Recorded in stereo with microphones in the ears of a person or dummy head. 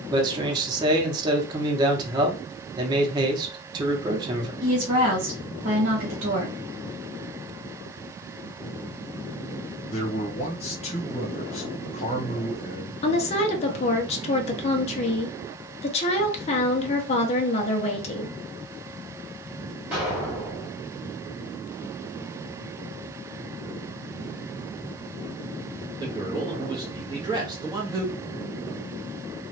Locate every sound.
0.1 s a man speaking: 25° right (ahead or behind), 1.0 m
4.6 s a woman speaking: 60° right (ahead or behind), 1.4 m
9.9 s a man speaking: 30° left (ahead or behind), 1.1 m
13.0 s a woman speaking: 30° left (ahead or behind), 0.7 m
19.9 s an explosion: 10° right (ahead or behind), 1.6 m
26.0 s a man speaking: 25° right (ahead or behind), 1.2 m